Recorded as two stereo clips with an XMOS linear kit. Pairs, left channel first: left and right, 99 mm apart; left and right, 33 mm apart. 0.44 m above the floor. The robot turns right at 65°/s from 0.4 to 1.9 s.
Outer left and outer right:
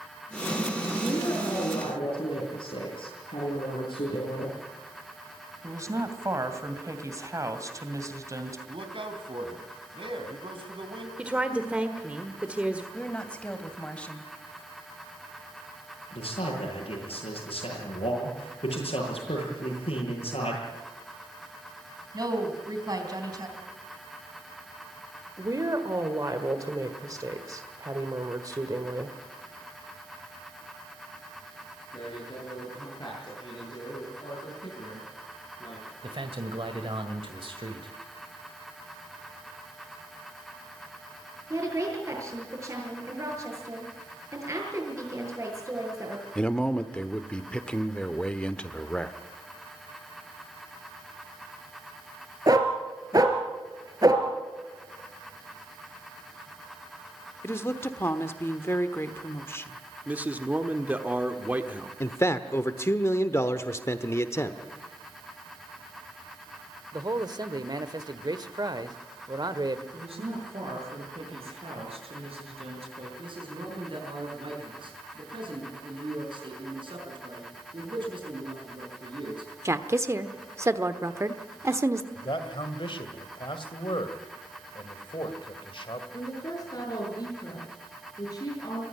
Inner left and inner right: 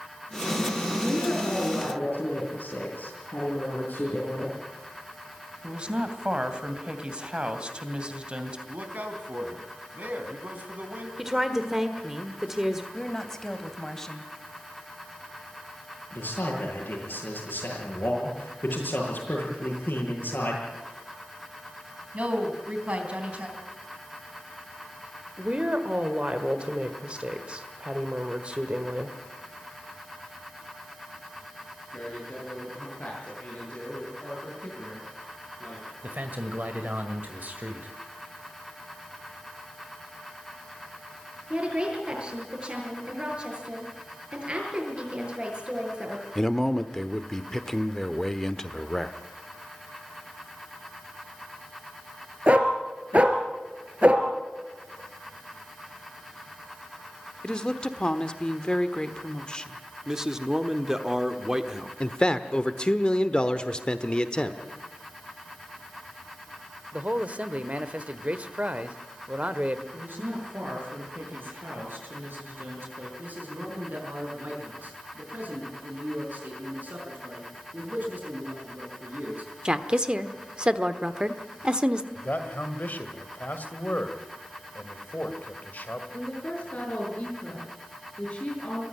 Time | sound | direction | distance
0.9 | a woman speaking | 20° left | 6.5 m
5.6 | a woman speaking | 35° right (ahead or behind) | 2.5 m
8.7 | a man speaking | 60° right (ahead or behind) | 3.5 m
11.2 | a woman speaking | 15° right (ahead or behind) | 1.6 m
12.9 | a woman speaking | 10° left (ahead or behind) | 2 m
16.1 | a man speaking | 80° left | 8.5 m
22.1 | a woman speaking | 40° right (ahead or behind) | 4 m
25.4 | a woman speaking | 35° right (ahead or behind) | 1.7 m
31.9 | a man speaking | 50° left (ahead or behind) | 9 m
36.0 | a man speaking | 60° right (ahead or behind) | 1.7 m
41.5 | a woman speaking | 30° right (ahead or behind) | 7 m
46.4 | a man speaking | 10° left (ahead or behind) | 1.0 m
52.5 | a dog barking | 40° right (ahead or behind) | 2.5 m
57.4 | a woman speaking | 25° left (ahead or behind) | 1.2 m
60.1 | a man speaking | 15° right (ahead or behind) | 1.2 m
62.0 | a man speaking | 30° left (ahead or behind) | 0.9 m
66.9 | a man speaking | 45° right (ahead or behind) | 1.2 m
69.9 | a woman speaking | 80° right | 7.5 m
73.2 | a man speaking | 55° right (ahead or behind) | 7 m
79.7 | a woman speaking | 30° right (ahead or behind) | 1.1 m
82.2 | a man speaking | 60° left (ahead or behind) | 2.5 m
86.1 | a woman speaking | 40° left (ahead or behind) | 8 m